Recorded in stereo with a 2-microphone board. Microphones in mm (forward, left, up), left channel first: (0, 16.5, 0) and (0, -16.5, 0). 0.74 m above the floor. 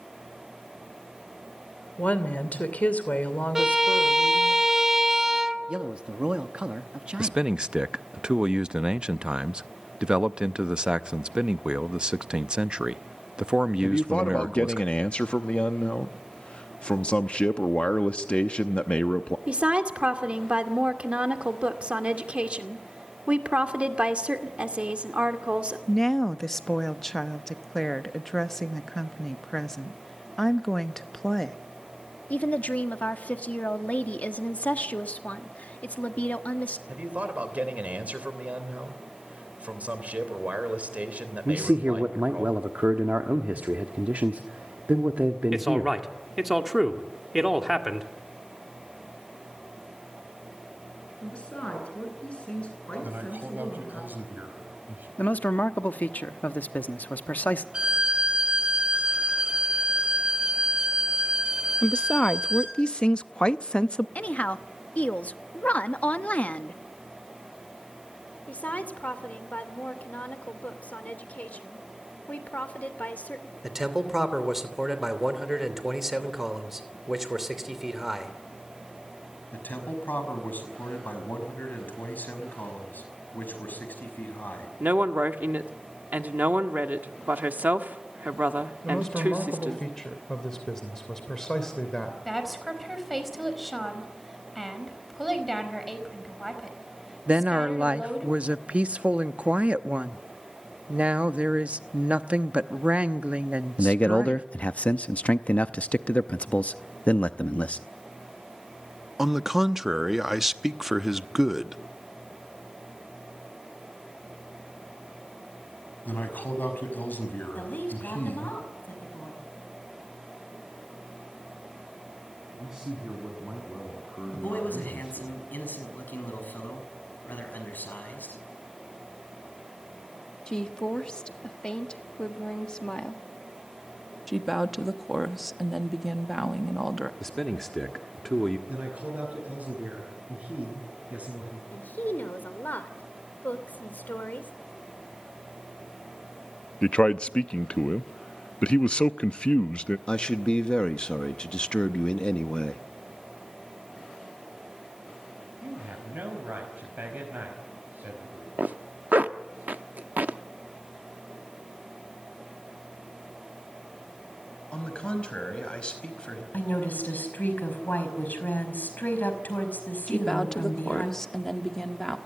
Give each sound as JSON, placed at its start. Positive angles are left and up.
{"t": 2.0, "sound": "a woman speaking", "side_deg": 55, "distance_m": 3.0}
{"t": 3.5, "sound": "a violin", "side_deg": -15, "distance_m": 0.7}
{"t": 5.7, "sound": "a man speaking", "side_deg": -35, "distance_m": 1.2}
{"t": 7.2, "sound": "a man speaking", "side_deg": -30, "distance_m": 0.5}
{"t": 13.8, "sound": "a man speaking", "side_deg": 40, "distance_m": 0.8}
{"t": 19.5, "sound": "a woman speaking", "side_deg": -40, "distance_m": 2.0}
{"t": 25.9, "sound": "a woman speaking", "side_deg": 15, "distance_m": 1.0}
{"t": 32.3, "sound": "a woman speaking", "side_deg": 55, "distance_m": 1.5}
{"t": 36.9, "sound": "a man speaking", "side_deg": -50, "distance_m": 3.0}
{"t": 41.5, "sound": "a man speaking", "side_deg": -60, "distance_m": 1.3}
{"t": 45.5, "sound": "a man speaking", "side_deg": -10, "distance_m": 2.0}
{"t": 51.2, "sound": "a woman speaking", "side_deg": 35, "distance_m": 9.5}
{"t": 53.0, "sound": "a man speaking", "side_deg": -80, "distance_m": 5.0}
{"t": 55.2, "sound": "a man speaking", "side_deg": 65, "distance_m": 1.0}
{"t": 57.7, "sound": "a violin", "side_deg": -30, "distance_m": 3.5}
{"t": 61.8, "sound": "a woman speaking", "side_deg": 30, "distance_m": 0.7}
{"t": 64.2, "sound": "a woman speaking", "side_deg": 50, "distance_m": 0.8}
{"t": 68.5, "sound": "a woman speaking", "side_deg": 55, "distance_m": 2.5}
{"t": 73.6, "sound": "a man speaking", "side_deg": -10, "distance_m": 3.0}
{"t": 79.5, "sound": "a man speaking", "side_deg": 65, "distance_m": 5.5}
{"t": 84.8, "sound": "a woman speaking", "side_deg": -65, "distance_m": 1.4}
{"t": 88.8, "sound": "a man speaking", "side_deg": 20, "distance_m": 2.5}
{"t": 92.2, "sound": "a woman speaking", "side_deg": 0, "distance_m": 4.5}
{"t": 97.3, "sound": "a woman speaking", "side_deg": -45, "distance_m": 0.9}
{"t": 103.8, "sound": "a man speaking", "side_deg": 45, "distance_m": 0.6}
{"t": 109.2, "sound": "a man speaking", "side_deg": -10, "distance_m": 0.9}
{"t": 116.0, "sound": "a man speaking", "side_deg": 75, "distance_m": 5.0}
{"t": 117.5, "sound": "a woman speaking", "side_deg": 75, "distance_m": 4.5}
{"t": 122.6, "sound": "a man speaking", "side_deg": -15, "distance_m": 5.5}
{"t": 124.3, "sound": "a man speaking", "side_deg": 70, "distance_m": 5.5}
{"t": 130.5, "sound": "a woman speaking", "side_deg": 30, "distance_m": 1.6}
{"t": 134.3, "sound": "a woman speaking", "side_deg": -5, "distance_m": 1.1}
{"t": 137.2, "sound": "a man speaking", "side_deg": 10, "distance_m": 1.4}
{"t": 138.7, "sound": "a man speaking", "side_deg": -40, "distance_m": 7.5}
{"t": 141.7, "sound": "a woman speaking", "side_deg": 75, "distance_m": 2.5}
{"t": 146.8, "sound": "a man speaking", "side_deg": 35, "distance_m": 0.6}
{"t": 150.1, "sound": "a man speaking", "side_deg": 30, "distance_m": 0.9}
{"t": 155.6, "sound": "a man speaking", "side_deg": -65, "distance_m": 5.5}
{"t": 158.6, "sound": "a zipper", "side_deg": -70, "distance_m": 0.9}
{"t": 164.7, "sound": "a man speaking", "side_deg": 35, "distance_m": 5.5}
{"t": 166.5, "sound": "a woman speaking", "side_deg": 70, "distance_m": 5.0}
{"t": 170.1, "sound": "a woman speaking", "side_deg": 15, "distance_m": 1.9}